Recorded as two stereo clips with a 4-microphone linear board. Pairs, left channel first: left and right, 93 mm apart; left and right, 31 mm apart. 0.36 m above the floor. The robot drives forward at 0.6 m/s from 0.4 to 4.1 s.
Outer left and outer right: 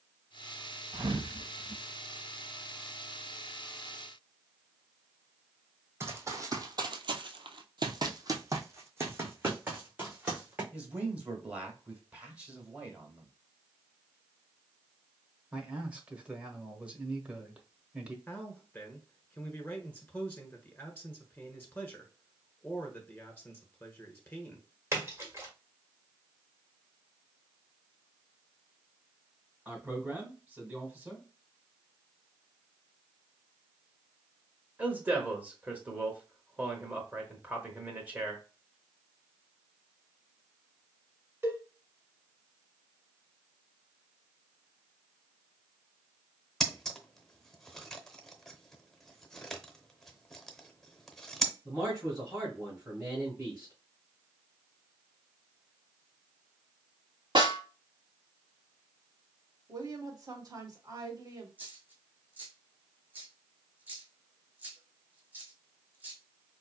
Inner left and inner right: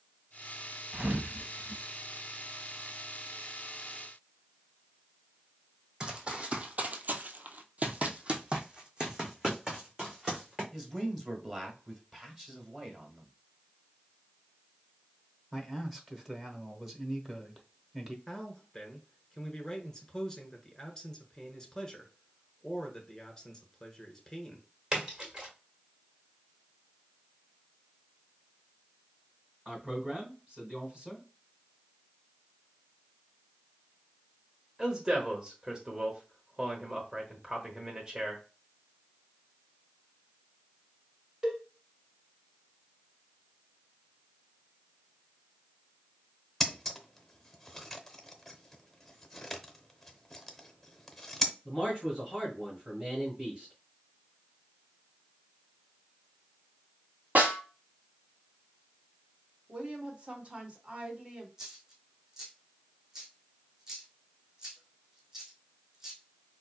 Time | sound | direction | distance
0.9 | a thud | 60° right (ahead or behind) | 0.9 m
6.0 | running footsteps | 30° right (ahead or behind) | 1.1 m
10.7 | a man speaking | 15° right (ahead or behind) | 1.4 m
15.5 | a man speaking | 15° right (ahead or behind) | 1.1 m
18.3 | a man speaking | 20° left (ahead or behind) | 1.2 m
24.9 | a splash | 30° right (ahead or behind) | 1.6 m
29.6 | a man speaking | 20° right (ahead or behind) | 2.5 m
34.8 | a man speaking | 20° right (ahead or behind) | 0.9 m
41.4 | a cowbell | 30° right (ahead or behind) | 0.8 m
46.6 | scissors | 5° left (ahead or behind) | 0.7 m
51.6 | a man speaking | 10° right (ahead or behind) | 2 m
57.4 | a snare drum | 60° right (ahead or behind) | 1.3 m
59.7 | a woman speaking | 45° right (ahead or behind) | 1.4 m
61.6 | a dropped coin | 20° right (ahead or behind) | 2 m